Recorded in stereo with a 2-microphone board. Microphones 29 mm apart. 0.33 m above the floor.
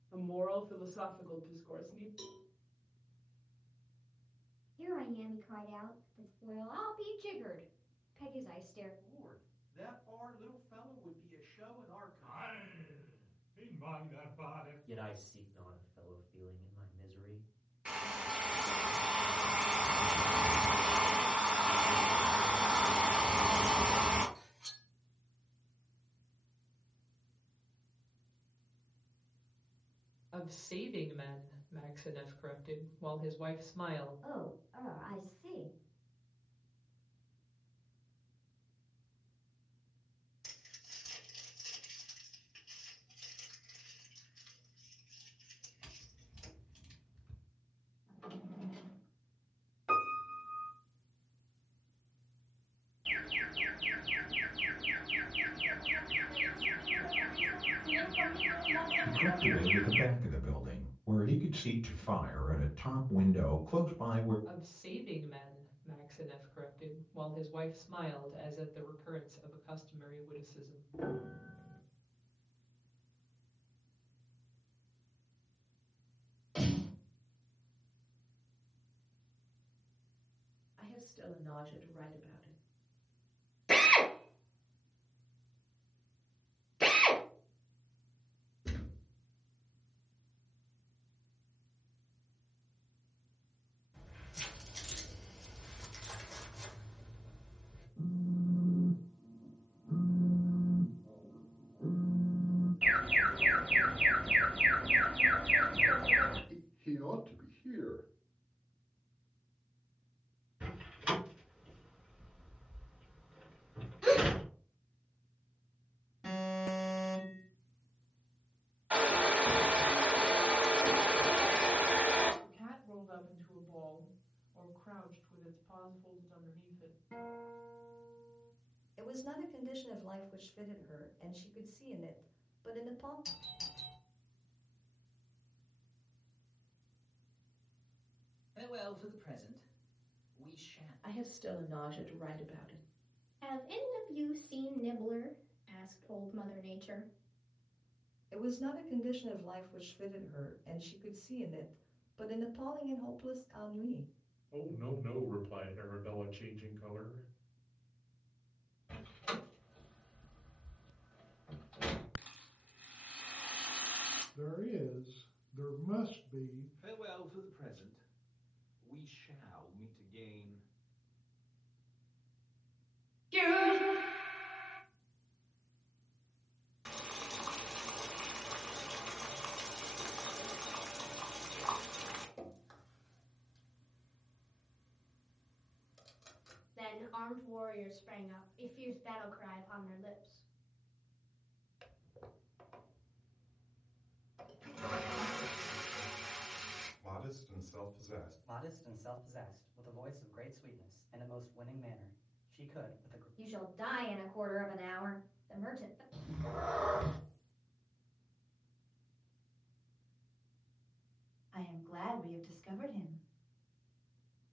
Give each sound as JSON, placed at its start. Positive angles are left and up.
{"t": 0.1, "sound": "a woman speaking", "side_deg": 10, "distance_m": 1.4}
{"t": 2.2, "sound": "a cowbell", "side_deg": -20, "distance_m": 0.9}
{"t": 4.8, "sound": "a woman speaking", "side_deg": -35, "distance_m": 1.7}
{"t": 6.4, "sound": "a woman speaking", "side_deg": 10, "distance_m": 1.1}
{"t": 9.0, "sound": "a man speaking", "side_deg": 20, "distance_m": 1.9}
{"t": 12.2, "sound": "singing", "side_deg": 5, "distance_m": 1.1}
{"t": 14.9, "sound": "a man speaking", "side_deg": -35, "distance_m": 1.8}
{"t": 17.9, "sound": "a hair dryer", "side_deg": -50, "distance_m": 0.9}
{"t": 24.4, "sound": "cutlery clinking", "side_deg": -25, "distance_m": 0.6}
{"t": 30.3, "sound": "a woman speaking", "side_deg": 20, "distance_m": 0.8}
{"t": 34.2, "sound": "a woman speaking", "side_deg": -10, "distance_m": 1.5}
{"t": 40.4, "sound": "crumpling", "side_deg": -5, "distance_m": 2.0}
{"t": 45.8, "sound": "a camera shutter", "side_deg": -30, "distance_m": 1.1}
{"t": 48.1, "sound": "a drawer", "side_deg": 15, "distance_m": 1.3}
{"t": 49.9, "sound": "a piano", "side_deg": -25, "distance_m": 0.6}
{"t": 53.0, "sound": "an alarm", "side_deg": -30, "distance_m": 0.9}
{"t": 59.0, "sound": "a man speaking", "side_deg": 30, "distance_m": 0.9}
{"t": 64.5, "sound": "a woman speaking", "side_deg": 10, "distance_m": 1.5}
{"t": 70.9, "sound": "a piano", "side_deg": 35, "distance_m": 0.5}
{"t": 76.5, "sound": "a snare drum", "side_deg": 20, "distance_m": 1.8}
{"t": 80.8, "sound": "a woman speaking", "side_deg": -40, "distance_m": 1.8}
{"t": 83.7, "sound": "a drill", "side_deg": 30, "distance_m": 0.6}
{"t": 88.7, "sound": "a thud", "side_deg": -25, "distance_m": 1.2}
{"t": 93.9, "sound": "keys jangling", "side_deg": 20, "distance_m": 0.9}
{"t": 98.0, "sound": "a phone buzzing", "side_deg": 0, "distance_m": 1.2}
{"t": 102.8, "sound": "an alarm", "side_deg": -35, "distance_m": 0.9}
{"t": 106.5, "sound": "a man speaking", "side_deg": 35, "distance_m": 1.3}
{"t": 110.6, "sound": "a door slam", "side_deg": -50, "distance_m": 1.6}
{"t": 114.0, "sound": "a gasp", "side_deg": -25, "distance_m": 1.9}
{"t": 116.2, "sound": "an alarm", "side_deg": -5, "distance_m": 1.7}
{"t": 118.9, "sound": "a hair dryer", "side_deg": -55, "distance_m": 0.6}
{"t": 122.4, "sound": "a woman speaking", "side_deg": -30, "distance_m": 1.6}
{"t": 127.1, "sound": "a guitar", "side_deg": 25, "distance_m": 0.8}
{"t": 129.0, "sound": "a woman speaking", "side_deg": 20, "distance_m": 0.9}
{"t": 133.2, "sound": "a doorbell", "side_deg": -5, "distance_m": 1.4}
{"t": 138.6, "sound": "a man speaking", "side_deg": 15, "distance_m": 1.0}
{"t": 141.0, "sound": "a woman speaking", "side_deg": -35, "distance_m": 1.3}
{"t": 143.4, "sound": "a woman speaking", "side_deg": 20, "distance_m": 1.3}
{"t": 148.3, "sound": "a woman speaking", "side_deg": -5, "distance_m": 1.0}
{"t": 154.5, "sound": "a man speaking", "side_deg": -30, "distance_m": 1.2}
{"t": 158.9, "sound": "a door slam", "side_deg": 35, "distance_m": 1.3}
{"t": 162.2, "sound": "a rattle", "side_deg": -55, "distance_m": 0.6}
{"t": 164.3, "sound": "a man speaking", "side_deg": 40, "distance_m": 1.2}
{"t": 166.8, "sound": "a man speaking", "side_deg": 0, "distance_m": 1.4}
{"t": 173.3, "sound": "singing", "side_deg": -30, "distance_m": 1.3}
{"t": 176.8, "sound": "boiling", "side_deg": -25, "distance_m": 0.6}
{"t": 182.4, "sound": "dripping", "side_deg": -5, "distance_m": 1.0}
{"t": 186.8, "sound": "a woman speaking", "side_deg": -5, "distance_m": 1.1}
{"t": 191.8, "sound": "a toilet flushing", "side_deg": -20, "distance_m": 0.5}
{"t": 197.0, "sound": "a man speaking", "side_deg": 0, "distance_m": 1.8}
{"t": 198.4, "sound": "a man speaking", "side_deg": 5, "distance_m": 1.7}
{"t": 203.4, "sound": "a woman speaking", "side_deg": -25, "distance_m": 1.2}
{"t": 206.1, "sound": "a cat meowing", "side_deg": -35, "distance_m": 0.5}
{"t": 211.5, "sound": "a woman speaking", "side_deg": 25, "distance_m": 1.3}